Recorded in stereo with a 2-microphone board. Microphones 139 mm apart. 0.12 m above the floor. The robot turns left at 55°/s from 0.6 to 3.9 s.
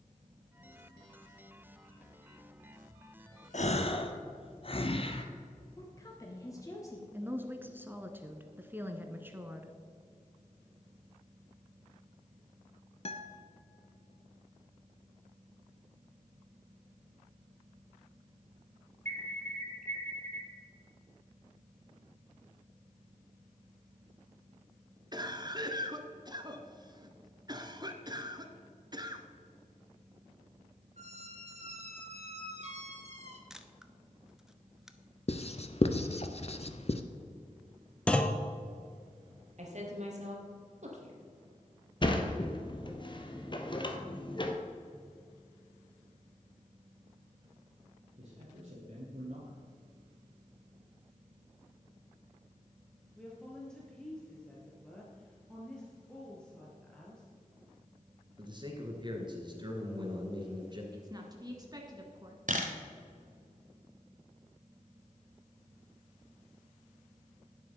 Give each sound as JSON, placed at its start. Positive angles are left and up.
{"t": 3.5, "sound": "a gasp", "side_deg": 60, "distance_m": 1.0}
{"t": 5.8, "sound": "a woman speaking", "side_deg": 25, "distance_m": 2.0}
{"t": 7.1, "sound": "a woman speaking", "side_deg": -15, "distance_m": 1.1}
{"t": 13.1, "sound": "a guitar", "side_deg": 50, "distance_m": 0.9}
{"t": 19.1, "sound": "an alarm", "side_deg": -55, "distance_m": 4.0}
{"t": 25.1, "sound": "a cough", "side_deg": -30, "distance_m": 1.2}
{"t": 31.0, "sound": "a squeak", "side_deg": -55, "distance_m": 1.5}
{"t": 33.5, "sound": "a camera shutter", "side_deg": -5, "distance_m": 0.7}
{"t": 35.3, "sound": "writing", "side_deg": 50, "distance_m": 0.7}
{"t": 38.1, "sound": "a clunk", "side_deg": 10, "distance_m": 0.8}
{"t": 39.6, "sound": "a woman speaking", "side_deg": -55, "distance_m": 3.0}
{"t": 42.0, "sound": "a sliding door", "side_deg": 35, "distance_m": 1.2}
{"t": 48.2, "sound": "a man speaking", "side_deg": -50, "distance_m": 3.5}
{"t": 53.2, "sound": "a woman speaking", "side_deg": 5, "distance_m": 2.0}
{"t": 58.4, "sound": "a man speaking", "side_deg": -35, "distance_m": 2.5}
{"t": 60.9, "sound": "a woman speaking", "side_deg": -30, "distance_m": 1.6}
{"t": 62.5, "sound": "a camera shutter", "side_deg": -70, "distance_m": 1.4}